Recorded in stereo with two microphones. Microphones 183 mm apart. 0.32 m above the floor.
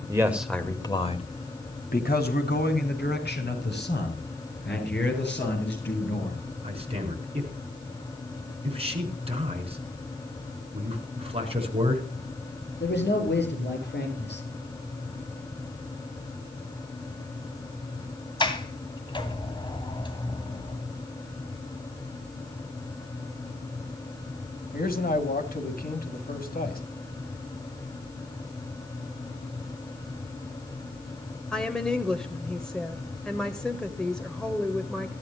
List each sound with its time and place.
0.1 s a man speaking: 20° right (ahead or behind), 1.4 m; by 6.4 s 75° left (ahead or behind), 8 m
6.6 s a man speaking: 30° right (ahead or behind), 4.5 m
12.8 s a man speaking: 70° left (ahead or behind), 6 m
18.4 s a sliding door: 25° left (ahead or behind), 2.5 m
24.7 s a man speaking: 55° left (ahead or behind), 2.5 m
31.5 s a woman speaking: 5° left (ahead or behind), 1.1 m